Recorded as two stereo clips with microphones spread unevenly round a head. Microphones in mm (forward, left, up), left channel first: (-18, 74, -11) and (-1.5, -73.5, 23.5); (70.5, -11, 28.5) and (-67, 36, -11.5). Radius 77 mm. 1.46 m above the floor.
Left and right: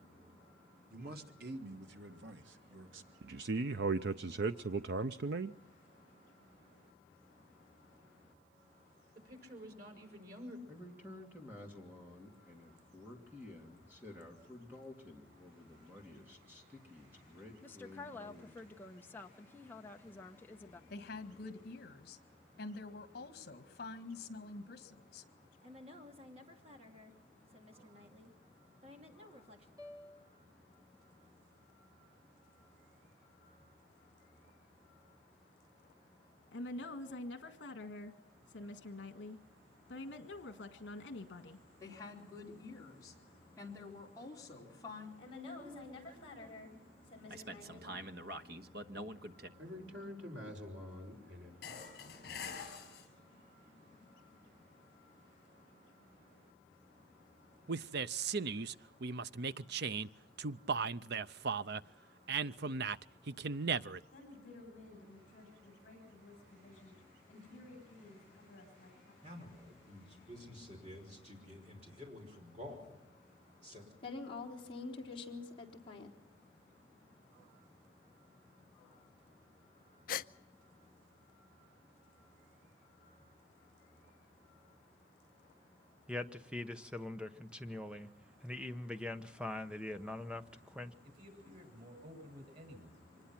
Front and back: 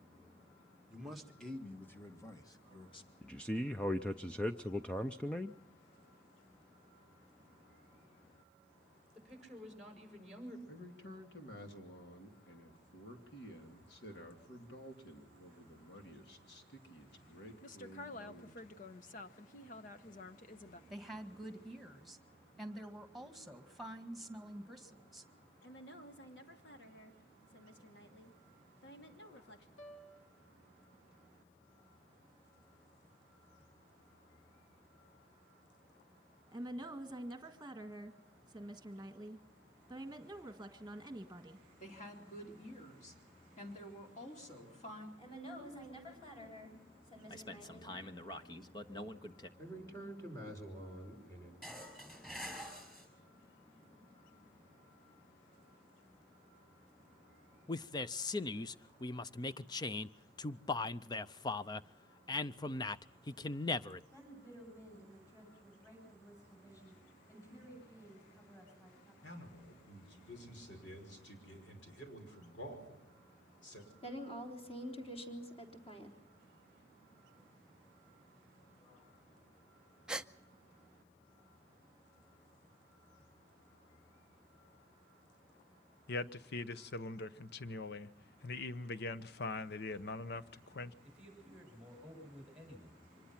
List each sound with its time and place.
0.9 s a man speaking: 115° right, 1.9 m; by 3.1 s 75° right, 1.7 m
3.2 s a man speaking: 105° right, 0.5 m
9.2 s a woman speaking: 110° right, 5.5 m
10.7 s a man speaking: 5° right, 3 m
17.6 s a woman speaking: 15° left, 0.9 m
20.9 s a woman speaking: 75° left, 1.9 m
25.6 s a woman speaking: 30° right, 2.5 m
29.8 s a piano: 15° right, 2 m
36.5 s a woman speaking: 85° left, 1.7 m
41.8 s a woman speaking: 25° left, 4 m
45.2 s a woman speaking: 35° left, 9 m
47.3 s a man speaking: 75° right, 1.3 m
49.6 s a man speaking: 90° right, 5 m
51.6 s dishes clattering: 65° left, 7 m
57.7 s a man speaking: 90° right, 0.6 m
64.1 s a woman speaking: 50° left, 9.5 m
69.2 s a man speaking: 35° right, 6 m
74.0 s a woman speaking: 35° left, 4 m
80.1 s a gasp: 65° left, 0.5 m
86.1 s a man speaking: straight ahead, 0.9 m
91.0 s a man speaking: 110° right, 6.5 m